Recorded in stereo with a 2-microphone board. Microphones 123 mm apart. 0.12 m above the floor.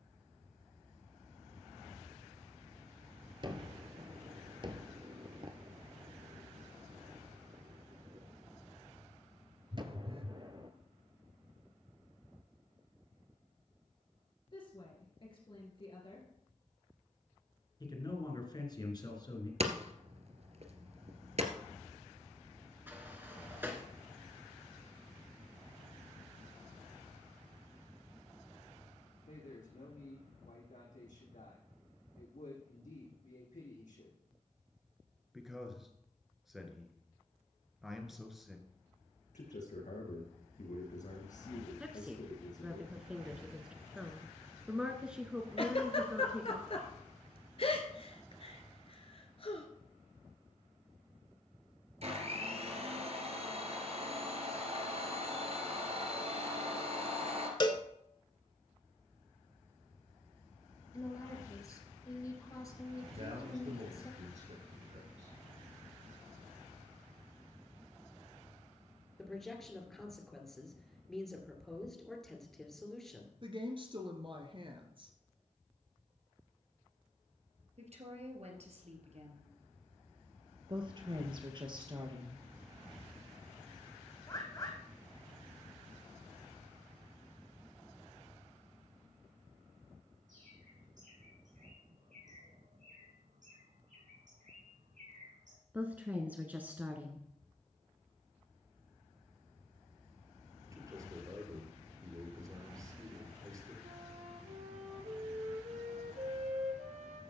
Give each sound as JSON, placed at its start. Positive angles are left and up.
{"t": 3.4, "sound": "a gunshot", "side_deg": -40, "distance_m": 0.8}
{"t": 9.7, "sound": "a phone buzzing", "side_deg": -45, "distance_m": 0.8}
{"t": 14.5, "sound": "a woman speaking", "side_deg": 40, "distance_m": 2.5}
{"t": 17.8, "sound": "a man speaking", "side_deg": 35, "distance_m": 1.9}
{"t": 19.6, "sound": "hammering", "side_deg": -55, "distance_m": 1.1}
{"t": 22.9, "sound": "a sliding door", "side_deg": -15, "distance_m": 1.4}
{"t": 29.3, "sound": "a man speaking", "side_deg": 80, "distance_m": 5.5}
{"t": 35.3, "sound": "a man speaking", "side_deg": 0, "distance_m": 1.8}
{"t": 39.3, "sound": "a man speaking", "side_deg": 70, "distance_m": 6.0}
{"t": 41.8, "sound": "a woman speaking", "side_deg": -10, "distance_m": 1.2}
{"t": 45.6, "sound": "a giggle", "side_deg": 50, "distance_m": 1.3}
{"t": 52.0, "sound": "a blender", "side_deg": -55, "distance_m": 2.0}
{"t": 57.6, "sound": "a cowbell", "side_deg": 40, "distance_m": 0.8}
{"t": 60.9, "sound": "a woman speaking", "side_deg": 25, "distance_m": 2.0}
{"t": 63.1, "sound": "a man speaking", "side_deg": -65, "distance_m": 7.0}
{"t": 69.2, "sound": "a man speaking", "side_deg": 0, "distance_m": 2.5}
{"t": 73.4, "sound": "a woman speaking", "side_deg": -40, "distance_m": 1.5}
{"t": 77.8, "sound": "a woman speaking", "side_deg": -55, "distance_m": 2.5}
{"t": 80.7, "sound": "a woman speaking", "side_deg": -40, "distance_m": 2.0}
{"t": 84.3, "sound": "a bird", "side_deg": 30, "distance_m": 2.5}
{"t": 90.3, "sound": "a bird", "side_deg": -75, "distance_m": 6.5}
{"t": 95.7, "sound": "a woman speaking", "side_deg": -15, "distance_m": 1.1}
{"t": 100.7, "sound": "a man speaking", "side_deg": -25, "distance_m": 2.5}
{"t": 103.8, "sound": "a flute", "side_deg": -65, "distance_m": 1.5}